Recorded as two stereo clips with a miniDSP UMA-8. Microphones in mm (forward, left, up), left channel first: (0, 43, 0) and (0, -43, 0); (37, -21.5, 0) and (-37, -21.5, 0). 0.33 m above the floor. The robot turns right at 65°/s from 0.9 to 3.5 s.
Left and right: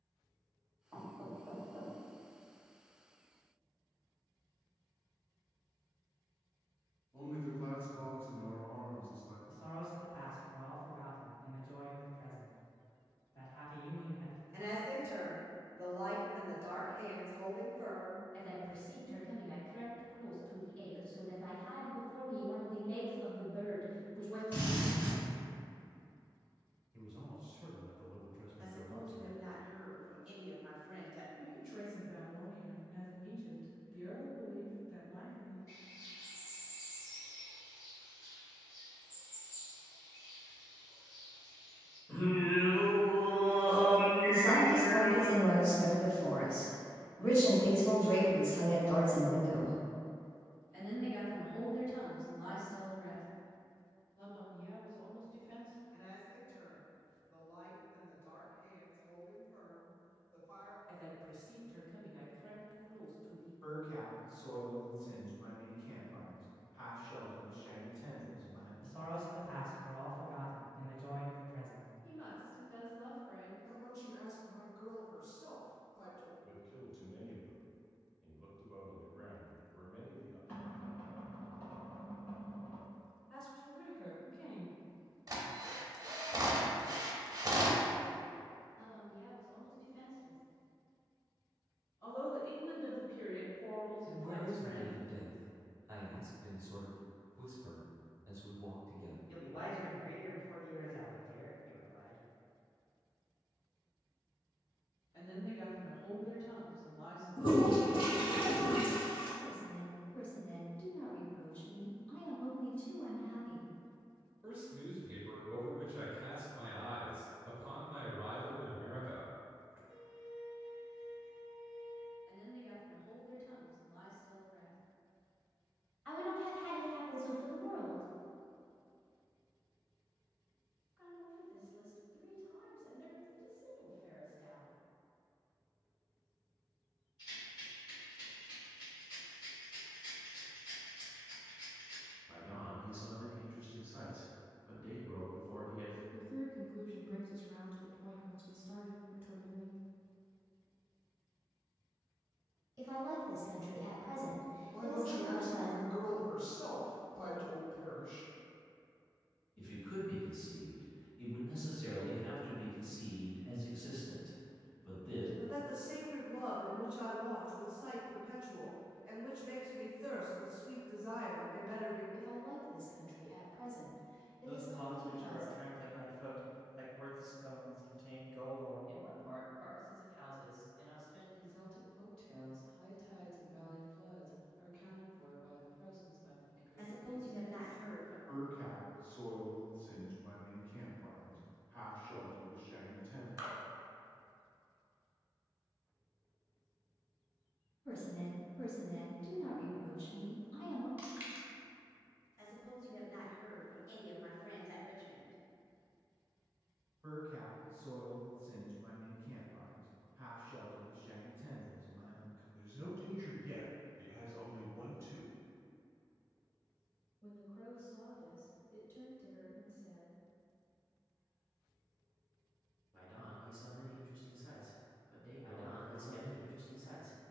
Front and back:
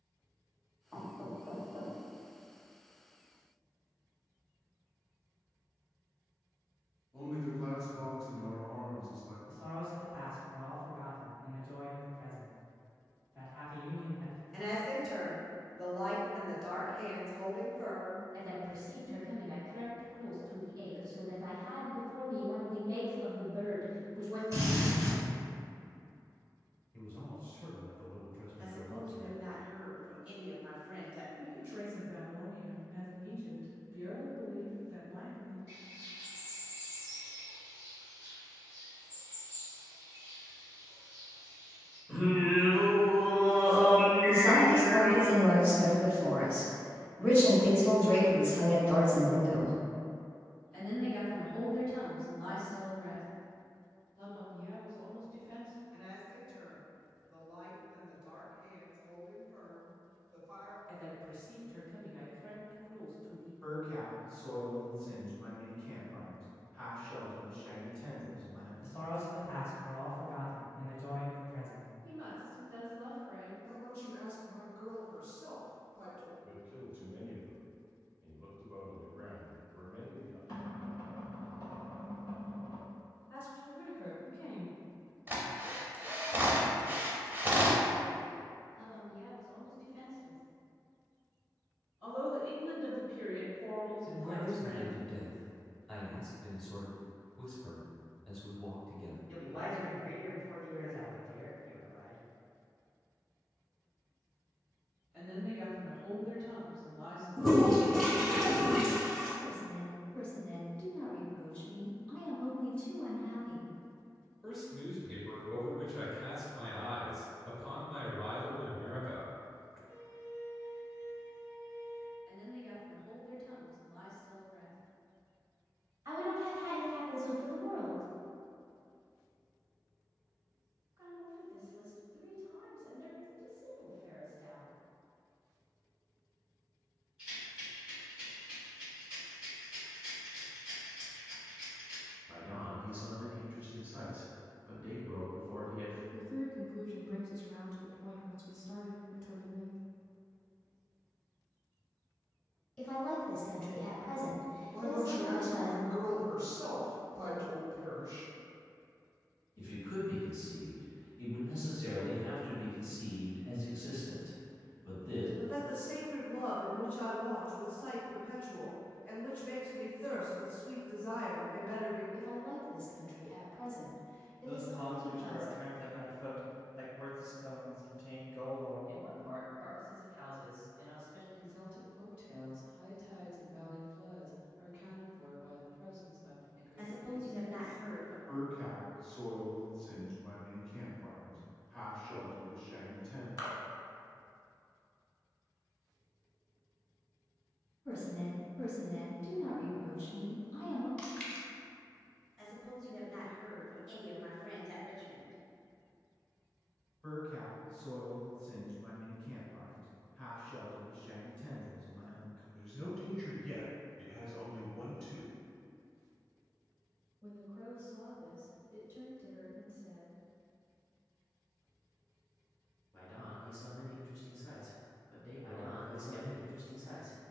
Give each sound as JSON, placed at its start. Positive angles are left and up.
{"t": 0.9, "sound": "knocking", "azimuth_deg": -80, "distance_m": 1.5}
{"t": 7.1, "sound": "a man speaking", "azimuth_deg": 90, "distance_m": 1.1}
{"t": 9.5, "sound": "a man speaking", "azimuth_deg": 105, "distance_m": 1.6}
{"t": 14.5, "sound": "a woman speaking", "azimuth_deg": -90, "distance_m": 0.9}
{"t": 18.3, "sound": "a woman speaking", "azimuth_deg": 165, "distance_m": 1.7}
{"t": 24.5, "sound": "a drill", "azimuth_deg": 155, "distance_m": 1.3}
{"t": 26.9, "sound": "a man speaking", "azimuth_deg": -20, "distance_m": 0.9}
{"t": 28.6, "sound": "a woman speaking", "azimuth_deg": -155, "distance_m": 0.9}
{"t": 31.4, "sound": "a woman speaking", "azimuth_deg": -175, "distance_m": 1.1}
{"t": 35.7, "sound": "a bird", "azimuth_deg": 55, "distance_m": 1.9}
{"t": 42.1, "sound": "singing", "azimuth_deg": 110, "distance_m": 0.8}
{"t": 44.3, "sound": "a woman speaking", "azimuth_deg": 45, "distance_m": 1.6}
{"t": 50.7, "sound": "a woman speaking", "azimuth_deg": 65, "distance_m": 1.0}
{"t": 54.1, "sound": "a woman speaking", "azimuth_deg": 45, "distance_m": 1.9}
{"t": 55.9, "sound": "a woman speaking", "azimuth_deg": 115, "distance_m": 1.1}
{"t": 60.9, "sound": "a woman speaking", "azimuth_deg": 15, "distance_m": 1.3}
{"t": 63.6, "sound": "a man speaking", "azimuth_deg": 75, "distance_m": 1.7}
{"t": 68.8, "sound": "a man speaking", "azimuth_deg": 15, "distance_m": 1.0}
{"t": 72.0, "sound": "a woman speaking", "azimuth_deg": 155, "distance_m": 1.5}
{"t": 73.6, "sound": "a woman speaking", "azimuth_deg": 60, "distance_m": 2.0}
{"t": 76.4, "sound": "a man speaking", "azimuth_deg": 175, "distance_m": 0.9}
{"t": 80.5, "sound": "knocking", "azimuth_deg": 35, "distance_m": 1.8}
{"t": 83.3, "sound": "a woman speaking", "azimuth_deg": 15, "distance_m": 0.9}
{"t": 85.3, "sound": "a drill", "azimuth_deg": -125, "distance_m": 0.6}
{"t": 88.8, "sound": "a woman speaking", "azimuth_deg": 90, "distance_m": 0.9}
{"t": 92.0, "sound": "a woman speaking", "azimuth_deg": 100, "distance_m": 1.5}
{"t": 94.1, "sound": "a man speaking", "azimuth_deg": -75, "distance_m": 1.0}
{"t": 99.3, "sound": "a man speaking", "azimuth_deg": 85, "distance_m": 1.7}
{"t": 105.1, "sound": "a woman speaking", "azimuth_deg": 85, "distance_m": 1.4}
{"t": 107.4, "sound": "a toilet flushing", "azimuth_deg": 85, "distance_m": 1.5}
{"t": 109.4, "sound": "a woman speaking", "azimuth_deg": 50, "distance_m": 0.9}
{"t": 114.4, "sound": "a man speaking", "azimuth_deg": -100, "distance_m": 0.8}
{"t": 119.9, "sound": "a violin", "azimuth_deg": 10, "distance_m": 1.4}
{"t": 122.3, "sound": "a woman speaking", "azimuth_deg": 75, "distance_m": 1.2}
{"t": 126.0, "sound": "a woman speaking", "azimuth_deg": 165, "distance_m": 1.2}
{"t": 131.0, "sound": "a woman speaking", "azimuth_deg": 150, "distance_m": 1.6}
{"t": 137.2, "sound": "a rattle", "azimuth_deg": 105, "distance_m": 1.7}
{"t": 142.3, "sound": "a man speaking", "azimuth_deg": -140, "distance_m": 1.0}
{"t": 146.1, "sound": "a woman speaking", "azimuth_deg": -35, "distance_m": 1.2}
{"t": 152.8, "sound": "a woman speaking", "azimuth_deg": -65, "distance_m": 1.0}
{"t": 154.7, "sound": "a woman speaking", "azimuth_deg": 155, "distance_m": 1.7}
{"t": 159.6, "sound": "a man speaking", "azimuth_deg": 25, "distance_m": 1.9}
{"t": 165.4, "sound": "a woman speaking", "azimuth_deg": -30, "distance_m": 1.0}
{"t": 172.1, "sound": "a woman speaking", "azimuth_deg": 40, "distance_m": 0.8}
{"t": 174.4, "sound": "a man speaking", "azimuth_deg": 5, "distance_m": 1.5}
{"t": 178.9, "sound": "a man speaking", "azimuth_deg": 180, "distance_m": 1.0}
{"t": 181.3, "sound": "a woman speaking", "azimuth_deg": 165, "distance_m": 1.2}
{"t": 186.8, "sound": "a woman speaking", "azimuth_deg": 125, "distance_m": 1.1}
{"t": 188.3, "sound": "a man speaking", "azimuth_deg": 70, "distance_m": 0.9}
{"t": 193.4, "sound": "a splash", "azimuth_deg": -40, "distance_m": 0.6}
{"t": 197.8, "sound": "a woman speaking", "azimuth_deg": 35, "distance_m": 2.0}
{"t": 201.0, "sound": "chewing", "azimuth_deg": -60, "distance_m": 0.6}
{"t": 202.4, "sound": "a woman speaking", "azimuth_deg": 90, "distance_m": 1.6}
{"t": 207.0, "sound": "a man speaking", "azimuth_deg": -50, "distance_m": 1.2}
{"t": 212.6, "sound": "a man speaking", "azimuth_deg": -75, "distance_m": 1.5}
{"t": 217.2, "sound": "a woman speaking", "azimuth_deg": 140, "distance_m": 1.2}
{"t": 222.9, "sound": "a man speaking", "azimuth_deg": 30, "distance_m": 1.1}
{"t": 225.4, "sound": "a man speaking", "azimuth_deg": 40, "distance_m": 1.8}